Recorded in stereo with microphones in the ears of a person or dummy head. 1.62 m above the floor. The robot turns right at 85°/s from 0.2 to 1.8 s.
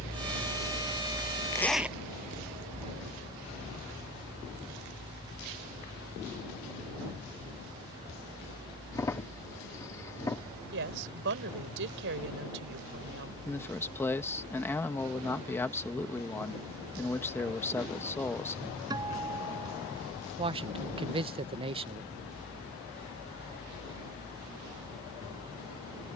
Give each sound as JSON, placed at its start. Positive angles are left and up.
{"t": 1.5, "sound": "a zipper", "side_deg": 20}
{"t": 8.9, "sound": "a crack", "side_deg": 15}
{"t": 10.7, "sound": "a woman speaking", "side_deg": -65}
{"t": 13.4, "sound": "a man speaking", "side_deg": 10}
{"t": 18.9, "sound": "a guitar", "side_deg": -20}
{"t": 20.4, "sound": "a man speaking", "side_deg": -30}